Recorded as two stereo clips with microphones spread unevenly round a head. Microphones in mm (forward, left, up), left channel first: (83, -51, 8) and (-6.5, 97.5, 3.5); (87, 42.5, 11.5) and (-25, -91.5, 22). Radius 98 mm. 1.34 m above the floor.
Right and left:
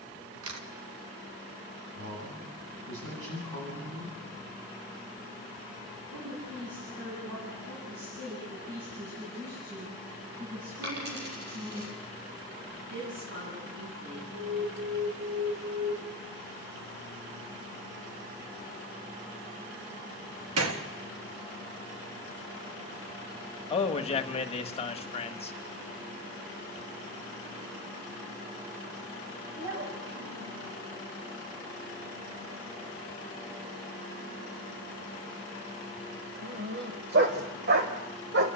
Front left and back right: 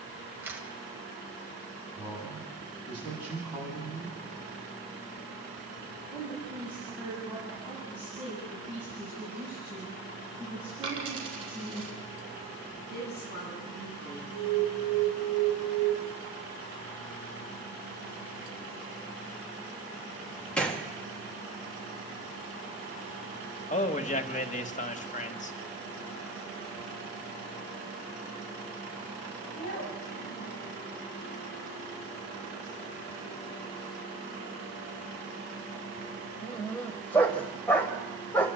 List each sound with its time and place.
0.4 s a camera shutter: 150° left, 1.2 m
2.0 s a man speaking: 150° left, 8.5 m
6.1 s a woman speaking: 150° left, 7.5 m
10.8 s a dropped coin: 165° left, 4.5 m
12.9 s a woman speaking: 100° left, 10 m
14.3 s an alarm: 70° left, 4 m
20.6 s a gunshot: 135° left, 1.4 m
23.7 s a man speaking: straight ahead, 1.7 m
29.6 s a child speaking: 105° left, 8 m
36.4 s a dog barking: 135° left, 1.6 m